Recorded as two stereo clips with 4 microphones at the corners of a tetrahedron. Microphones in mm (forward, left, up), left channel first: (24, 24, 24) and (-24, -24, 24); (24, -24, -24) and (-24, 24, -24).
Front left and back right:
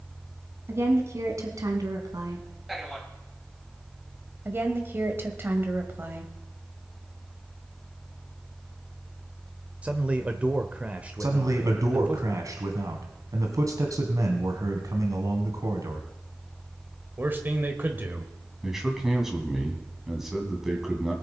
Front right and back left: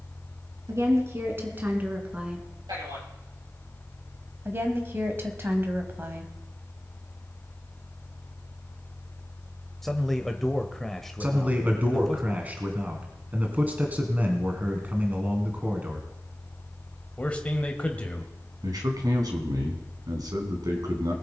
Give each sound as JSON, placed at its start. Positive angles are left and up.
{"t": 0.7, "sound": "a woman speaking", "azimuth_deg": 175, "distance_m": 2.5}
{"t": 2.7, "sound": "a man speaking", "azimuth_deg": 135, "distance_m": 5.0}
{"t": 4.5, "sound": "a woman speaking", "azimuth_deg": 180, "distance_m": 1.9}
{"t": 9.8, "sound": "a man speaking", "azimuth_deg": -125, "distance_m": 0.8}
{"t": 11.2, "sound": "a man speaking", "azimuth_deg": -160, "distance_m": 2.5}
{"t": 17.2, "sound": "a man speaking", "azimuth_deg": -105, "distance_m": 1.5}
{"t": 18.6, "sound": "a man speaking", "azimuth_deg": 140, "distance_m": 3.0}